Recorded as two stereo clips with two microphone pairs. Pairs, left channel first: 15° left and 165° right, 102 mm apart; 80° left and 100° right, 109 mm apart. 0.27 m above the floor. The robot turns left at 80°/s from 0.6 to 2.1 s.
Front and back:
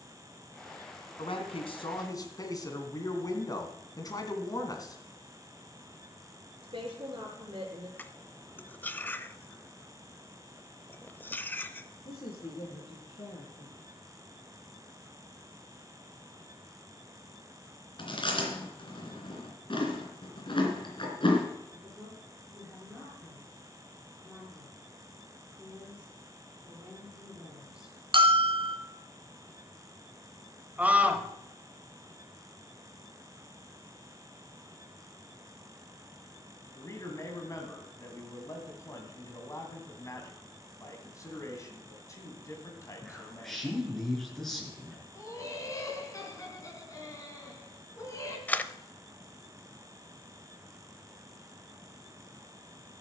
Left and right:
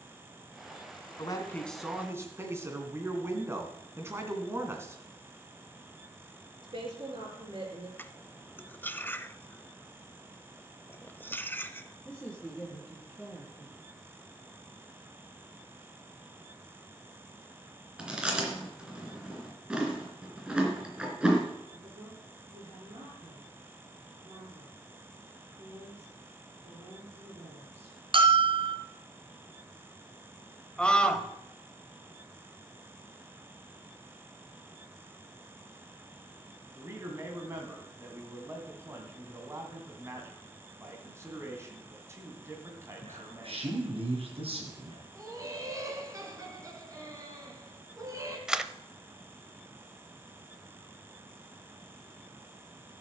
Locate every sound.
1.2 s a man speaking: 35° left, 2 m; by 5.0 s 35° right, 2 m
6.6 s a woman speaking: 135° right, 5 m
8.0 s cutlery clinking: 45° left, 0.7 m
12.1 s a man speaking: straight ahead, 8.5 m
18.0 s chewing: 20° right, 3 m
21.7 s a woman speaking: 85° right, 5 m
28.1 s a bell: 135° right, 1.5 m
30.8 s a scream: 145° left, 1.2 m
36.8 s a man speaking: 40° right, 2.5 m
43.0 s a man speaking: 75° right, 4 m
45.1 s laughter: 45° right, 3 m
48.5 s a camera shutter: 30° right, 0.6 m